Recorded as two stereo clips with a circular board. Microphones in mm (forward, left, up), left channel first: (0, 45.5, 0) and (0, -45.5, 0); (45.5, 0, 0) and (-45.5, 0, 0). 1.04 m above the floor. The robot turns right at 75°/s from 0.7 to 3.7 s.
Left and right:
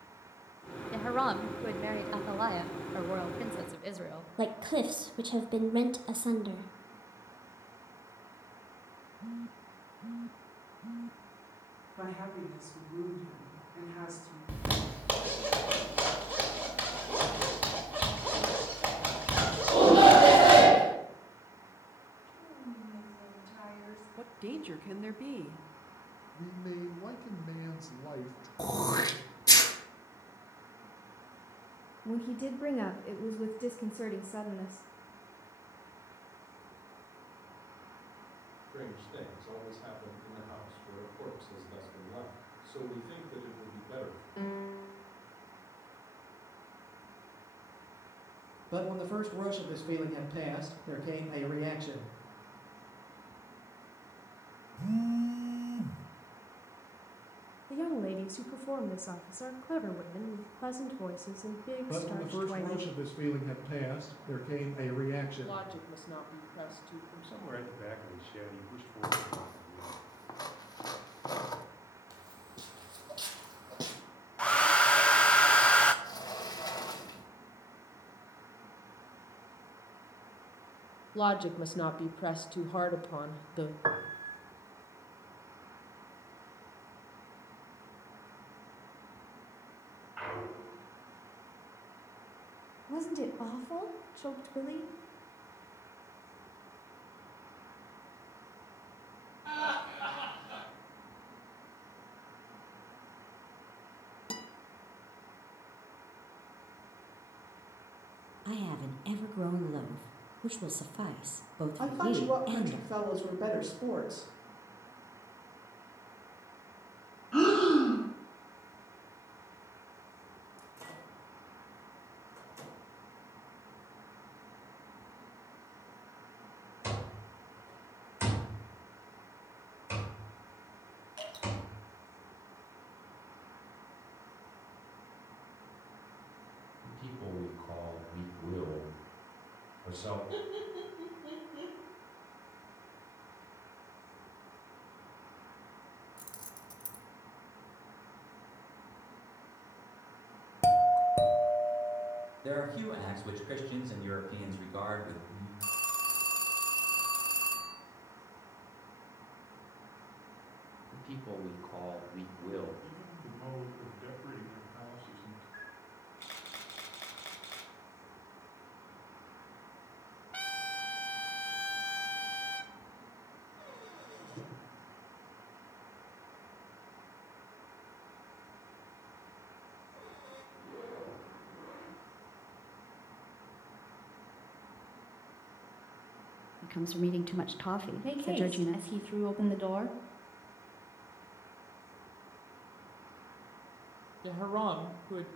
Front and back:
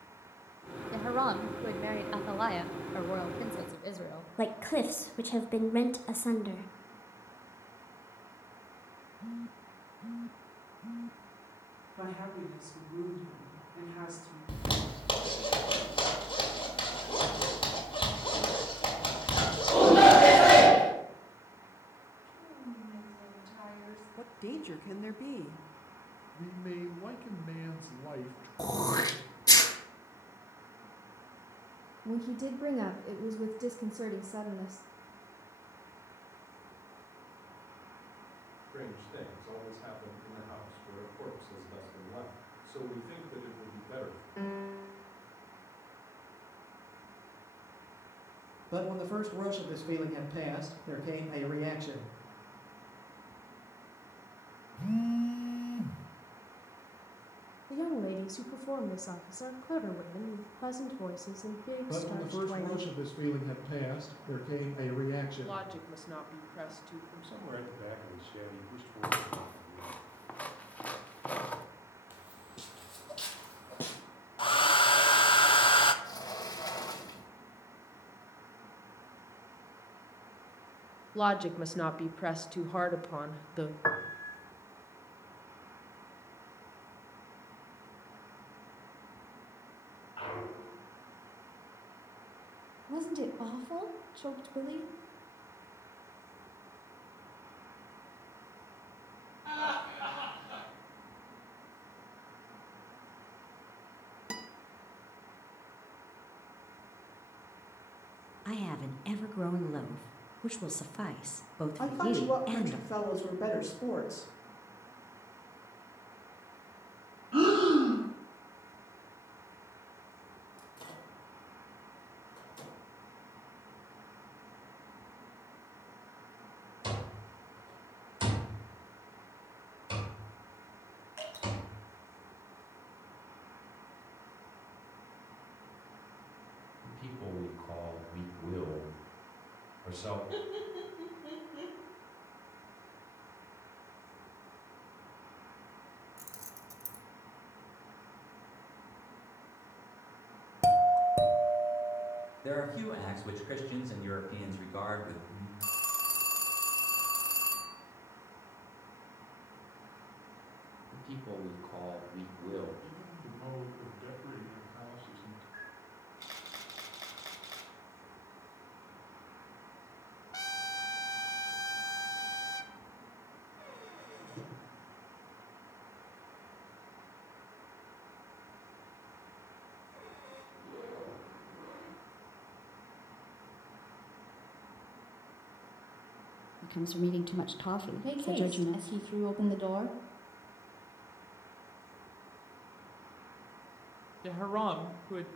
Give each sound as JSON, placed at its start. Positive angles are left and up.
{"t": 0.9, "sound": "a woman speaking", "azimuth_deg": 155, "distance_m": 0.6}
{"t": 4.4, "sound": "a woman speaking", "azimuth_deg": -65, "distance_m": 0.8}
{"t": 9.2, "sound": "a phone buzzing", "azimuth_deg": -85, "distance_m": 0.7}
{"t": 12.0, "sound": "a woman speaking", "azimuth_deg": -150, "distance_m": 2.5}
{"t": 14.5, "sound": "a zipper", "azimuth_deg": -20, "distance_m": 2.5}
{"t": 19.7, "sound": "a shout", "azimuth_deg": -85, "distance_m": 3.0}
{"t": 22.2, "sound": "a woman speaking", "azimuth_deg": -150, "distance_m": 4.0}
{"t": 24.2, "sound": "a woman speaking", "azimuth_deg": -35, "distance_m": 0.6}
{"t": 26.3, "sound": "a man speaking", "azimuth_deg": 65, "distance_m": 0.9}
{"t": 28.6, "sound": "throat clearing", "azimuth_deg": 45, "distance_m": 1.0}
{"t": 32.0, "sound": "a woman speaking", "azimuth_deg": 155, "distance_m": 0.6}
{"t": 38.7, "sound": "a man speaking", "azimuth_deg": -120, "distance_m": 3.5}
{"t": 44.4, "sound": "a piano", "azimuth_deg": 60, "distance_m": 1.4}
{"t": 48.7, "sound": "a man speaking", "azimuth_deg": -130, "distance_m": 1.2}
{"t": 54.8, "sound": "a phone buzzing", "azimuth_deg": -65, "distance_m": 0.6}
{"t": 57.7, "sound": "a woman speaking", "azimuth_deg": 30, "distance_m": 0.7}
{"t": 61.9, "sound": "a man speaking", "azimuth_deg": 30, "distance_m": 1.1}
{"t": 65.4, "sound": "a woman speaking", "azimuth_deg": 85, "distance_m": 1.2}
{"t": 67.1, "sound": "a man speaking", "azimuth_deg": 165, "distance_m": 1.7}
{"t": 69.0, "sound": "scissors", "azimuth_deg": 70, "distance_m": 0.6}
{"t": 72.1, "sound": "footsteps", "azimuth_deg": -115, "distance_m": 1.5}
{"t": 74.4, "sound": "a hair dryer", "azimuth_deg": 15, "distance_m": 0.6}
{"t": 76.0, "sound": "a sliding door", "azimuth_deg": 45, "distance_m": 0.7}
{"t": 81.2, "sound": "a woman speaking", "azimuth_deg": 80, "distance_m": 0.6}
{"t": 83.8, "sound": "a piano", "azimuth_deg": -60, "distance_m": 0.5}
{"t": 90.2, "sound": "a clunk", "azimuth_deg": -10, "distance_m": 3.0}
{"t": 92.9, "sound": "a woman speaking", "azimuth_deg": 150, "distance_m": 1.1}
{"t": 99.5, "sound": "laughter", "azimuth_deg": -135, "distance_m": 3.5}
{"t": 104.3, "sound": "a guitar", "azimuth_deg": 105, "distance_m": 0.7}
{"t": 108.5, "sound": "a woman speaking", "azimuth_deg": -80, "distance_m": 0.8}
{"t": 111.8, "sound": "a woman speaking", "azimuth_deg": -55, "distance_m": 2.0}
{"t": 117.3, "sound": "breathing", "azimuth_deg": 175, "distance_m": 2.0}
{"t": 120.6, "sound": "a microwave", "azimuth_deg": -30, "distance_m": 1.7}
{"t": 126.8, "sound": "an alarm clock", "azimuth_deg": -150, "distance_m": 2.5}
{"t": 131.2, "sound": "dripping", "azimuth_deg": -120, "distance_m": 3.0}
{"t": 136.8, "sound": "a man speaking", "azimuth_deg": -90, "distance_m": 4.5}
{"t": 140.3, "sound": "laughter", "azimuth_deg": -105, "distance_m": 2.0}
{"t": 146.2, "sound": "keys jangling", "azimuth_deg": 125, "distance_m": 0.9}
{"t": 150.6, "sound": "a doorbell", "azimuth_deg": 135, "distance_m": 0.7}
{"t": 152.4, "sound": "a man speaking", "azimuth_deg": -55, "distance_m": 2.0}
{"t": 155.6, "sound": "a phone ringing", "azimuth_deg": 45, "distance_m": 1.0}
{"t": 160.9, "sound": "a man speaking", "azimuth_deg": -165, "distance_m": 1.6}
{"t": 162.8, "sound": "a man speaking", "azimuth_deg": -150, "distance_m": 2.0}
{"t": 165.5, "sound": "a camera shutter", "azimuth_deg": 140, "distance_m": 1.2}
{"t": 170.3, "sound": "a trumpet", "azimuth_deg": 25, "distance_m": 0.6}
{"t": 173.6, "sound": "a squeak", "azimuth_deg": -110, "distance_m": 3.0}
{"t": 180.5, "sound": "a zipper", "azimuth_deg": 160, "distance_m": 3.0}
{"t": 186.6, "sound": "a woman speaking", "azimuth_deg": 15, "distance_m": 0.8}
{"t": 188.0, "sound": "a woman speaking", "azimuth_deg": -160, "distance_m": 1.1}
{"t": 194.2, "sound": "a woman speaking", "azimuth_deg": -95, "distance_m": 1.0}